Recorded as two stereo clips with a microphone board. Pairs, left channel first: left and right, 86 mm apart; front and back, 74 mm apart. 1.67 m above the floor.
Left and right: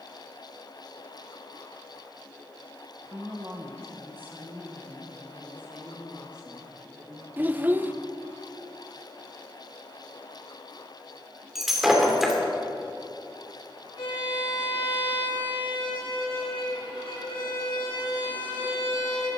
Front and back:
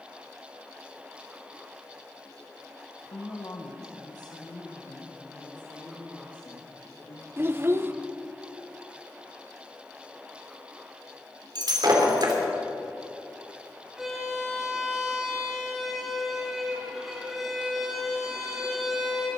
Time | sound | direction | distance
3.1 | a woman speaking | 35° right | 1.5 m
7.4 | a child speaking | 145° right | 0.8 m
11.6 | breaking glass | 175° right | 3 m
14.0 | a violin | 95° left | 5 m